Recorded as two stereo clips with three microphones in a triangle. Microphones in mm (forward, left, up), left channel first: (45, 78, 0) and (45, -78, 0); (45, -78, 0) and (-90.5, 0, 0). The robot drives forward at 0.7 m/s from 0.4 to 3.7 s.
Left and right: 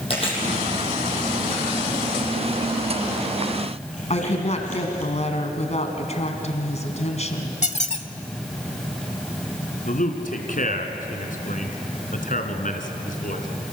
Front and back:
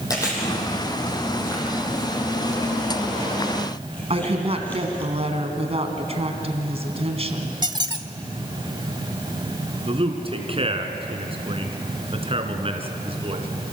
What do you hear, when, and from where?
0.1 s chewing: 35° left, 7.5 m; by 5.1 s 50° left, 6 m
4.1 s a woman speaking: 115° left, 2.5 m
7.6 s a squeak: 100° left, 0.8 m
9.8 s a man speaking: 105° left, 2.5 m